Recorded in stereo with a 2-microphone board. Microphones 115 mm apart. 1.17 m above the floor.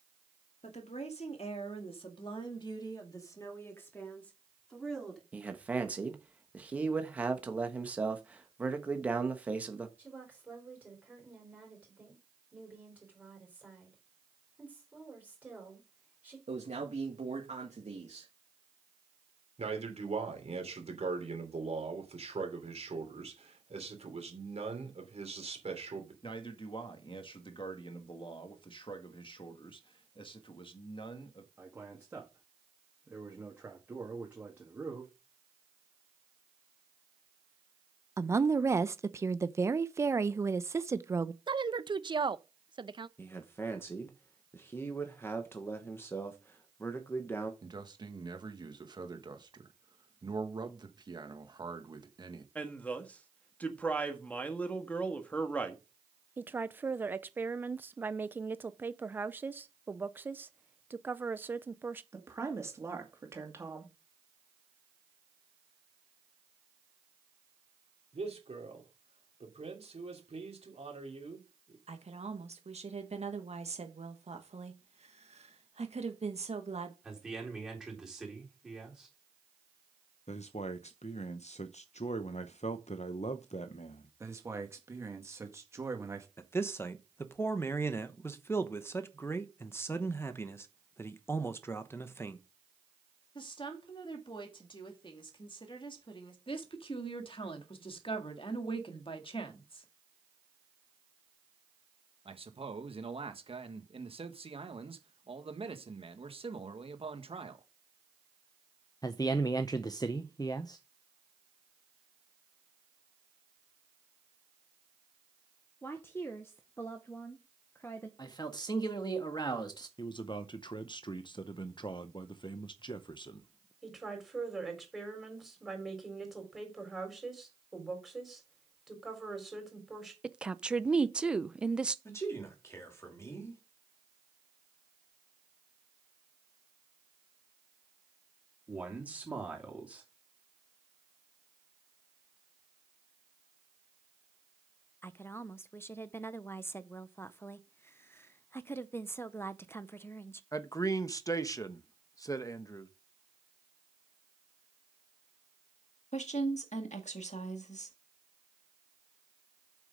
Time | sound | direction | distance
0.6 | a woman speaking | 75° left (ahead or behind) | 2.5 m
5.3 | a man speaking | 15° right (ahead or behind) | 1.2 m
10.0 | a woman speaking | 15° right (ahead or behind) | 4 m
16.5 | a man speaking | 75° right (ahead or behind) | 1.8 m
19.6 | a man speaking | 65° right (ahead or behind) | 3 m
26.2 | a man speaking | 45° left (ahead or behind) | 1.8 m
31.6 | a man speaking | 15° right (ahead or behind) | 2 m
38.2 | a woman speaking | 25° right (ahead or behind) | 0.7 m
41.5 | a woman speaking | 40° right (ahead or behind) | 0.6 m
43.2 | a man speaking | 20° left (ahead or behind) | 1.3 m
47.6 | a man speaking | 40° right (ahead or behind) | 1.5 m
52.5 | a woman speaking | 10° left (ahead or behind) | 1.7 m
56.4 | a woman speaking | 15° right (ahead or behind) | 0.6 m
62.1 | a woman speaking | 25° right (ahead or behind) | 2.5 m
68.1 | a man speaking | 65° right (ahead or behind) | 3 m
71.9 | a woman speaking | 65° right (ahead or behind) | 1.8 m
77.0 | a man speaking | 5° right (ahead or behind) | 4 m
80.3 | a man speaking | 75° left (ahead or behind) | 0.7 m
84.2 | a man speaking | 25° right (ahead or behind) | 1.7 m
86.4 | a man speaking | 20° left (ahead or behind) | 1.0 m
93.3 | a woman speaking | 45° left (ahead or behind) | 2 m
96.5 | a woman speaking | 50° left (ahead or behind) | 1.8 m
102.2 | a man speaking | 55° right (ahead or behind) | 1.4 m
109.0 | a man speaking | 35° left (ahead or behind) | 0.6 m
115.8 | a woman speaking | 20° left (ahead or behind) | 1.0 m
118.2 | a man speaking | 35° left (ahead or behind) | 1.7 m
120.0 | a man speaking | 40° left (ahead or behind) | 0.7 m
123.8 | a woman speaking | centre (ahead or behind) | 4 m
130.2 | a woman speaking | 10° right (ahead or behind) | 0.5 m
132.1 | a man speaking | 25° left (ahead or behind) | 3 m
138.7 | a man speaking | 10° right (ahead or behind) | 3 m
145.0 | a woman speaking | 20° left (ahead or behind) | 0.7 m
150.5 | a man speaking | 30° left (ahead or behind) | 0.9 m
156.1 | a woman speaking | 85° left | 1.6 m